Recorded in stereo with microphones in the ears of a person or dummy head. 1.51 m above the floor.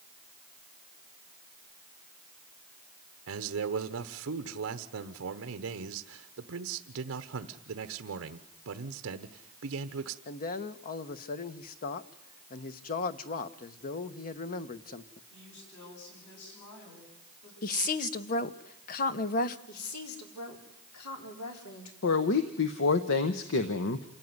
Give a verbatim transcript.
As there was enough food to last them for many days, the prince did not hunt the next morning, but instead began to ex- And then, all of a sudden, he stopped, and his jaw dropped as though he had remembered something. You still see this smile? He seized a rope, caught me rough. He seized a rope, caught me roughly. For a week before Thanksgiving,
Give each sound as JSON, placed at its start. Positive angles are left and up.
{"t": 3.3, "sound": "a man speaking", "side_deg": -70, "distance_m": 1.1}
{"t": 10.2, "sound": "a man speaking", "side_deg": 45, "distance_m": 1.0}
{"t": 15.3, "sound": "a woman speaking", "side_deg": 60, "distance_m": 9.5}
{"t": 17.6, "sound": "a woman speaking", "side_deg": 50, "distance_m": 1.2}
{"t": 19.7, "sound": "a woman speaking", "side_deg": 90, "distance_m": 4.0}
{"t": 22.0, "sound": "a woman speaking", "side_deg": 65, "distance_m": 1.0}